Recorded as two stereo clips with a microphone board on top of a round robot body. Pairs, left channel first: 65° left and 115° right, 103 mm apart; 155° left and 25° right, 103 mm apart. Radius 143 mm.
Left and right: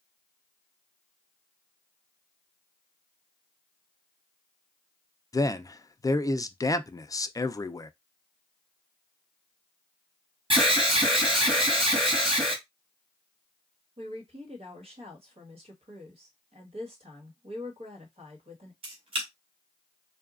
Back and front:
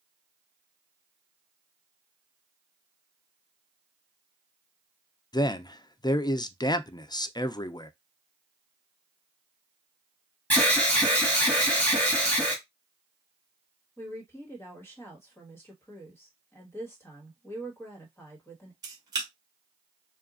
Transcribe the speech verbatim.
Then, there is dampness everywhere. We repeated our shouts for Mister Preuss, and this time we were gratified with an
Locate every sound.
5.3 s a man speaking: 120° left, 0.5 m
10.5 s an alarm: 125° right, 2.5 m
14.0 s a woman speaking: 135° right, 1.6 m
18.8 s a camera shutter: 80° right, 1.1 m